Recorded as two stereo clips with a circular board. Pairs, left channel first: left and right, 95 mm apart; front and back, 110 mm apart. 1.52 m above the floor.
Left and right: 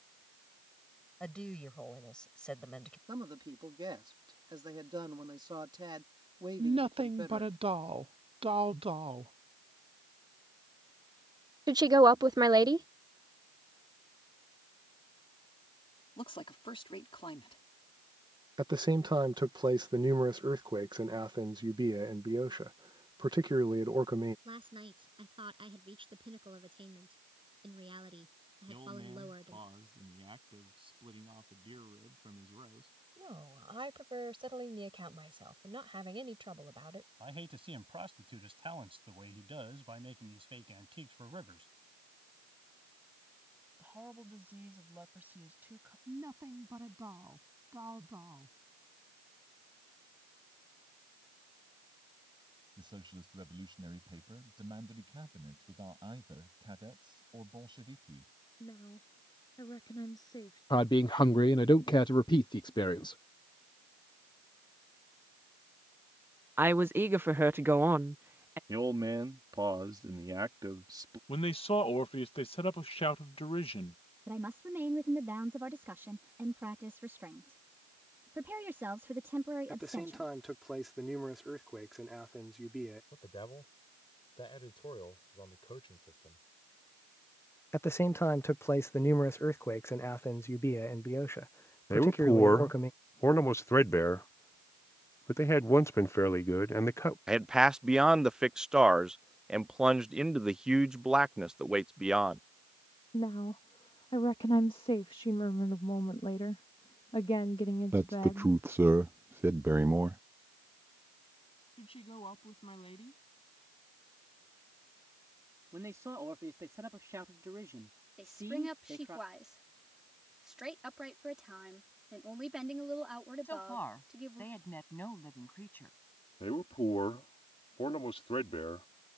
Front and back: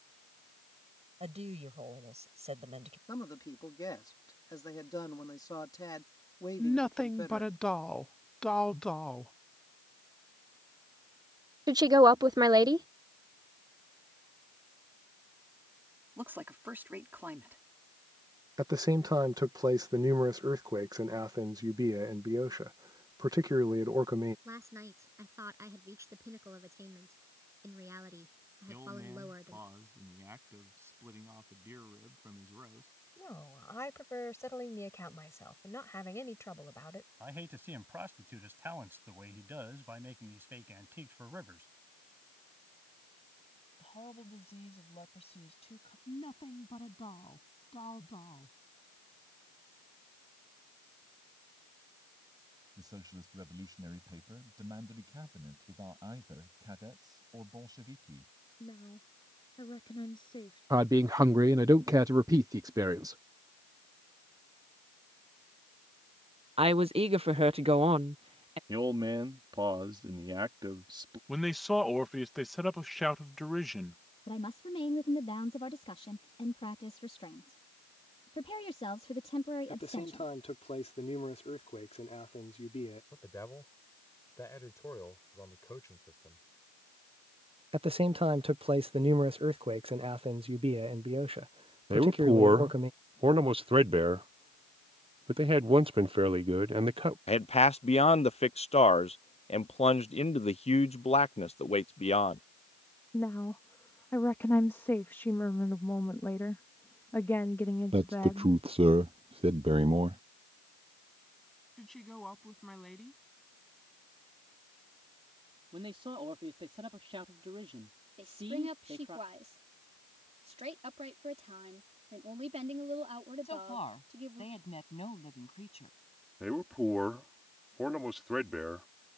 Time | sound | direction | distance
1.2 | a woman speaking | 170° left | ?
3.1 | a man speaking | 50° right | ?
6.6 | a woman speaking | 80° right | ?
11.7 | a woman speaking | 130° right | ?
16.2 | a woman speaking | 110° left | ?
18.6 | a man speaking | 125° right | ?
24.4 | a woman speaking | 115° right | ?
28.7 | a man speaking | 110° right | ?
33.2 | a woman speaking | 65° right | ?
37.2 | a man speaking | 110° right | ?
43.8 | a woman speaking | 20° right | ?
46.1 | a woman speaking | 30° right | ?
52.8 | a man speaking | 125° right | ?
58.6 | a woman speaking | 45° left | ?
60.7 | a man speaking | 125° left | ?
66.6 | a woman speaking | 155° right | ?
68.7 | a man speaking | 135° right | ?
71.3 | a man speaking | 90° left | ?
74.3 | a woman speaking | 25° right | ?
79.7 | a man speaking | straight ahead | ?
83.1 | a man speaking | 65° left | ?
87.7 | a man speaking | 150° left | ?
91.9 | a man speaking | 150° left | ?
97.3 | a man speaking | 5° right | ?
103.1 | a woman speaking | 70° left | ?
107.9 | a man speaking | 155° right | ?
111.8 | a woman speaking | 90° left | ?
115.7 | a man speaking | 145° right | ?
118.2 | a woman speaking | 175° right | ?
123.5 | a woman speaking | 20° left | ?
126.4 | a man speaking | 90° left | ?